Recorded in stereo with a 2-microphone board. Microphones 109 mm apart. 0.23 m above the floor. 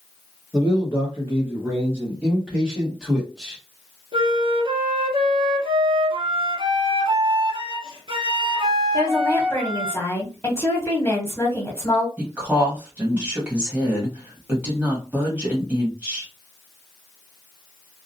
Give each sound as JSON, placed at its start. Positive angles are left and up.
{"t": 0.5, "sound": "a man speaking", "side_deg": -25, "distance_m": 1.6}
{"t": 4.1, "sound": "a flute", "side_deg": -50, "distance_m": 0.7}
{"t": 8.9, "sound": "a woman speaking", "side_deg": 20, "distance_m": 1.0}
{"t": 12.2, "sound": "a woman speaking", "side_deg": -15, "distance_m": 1.0}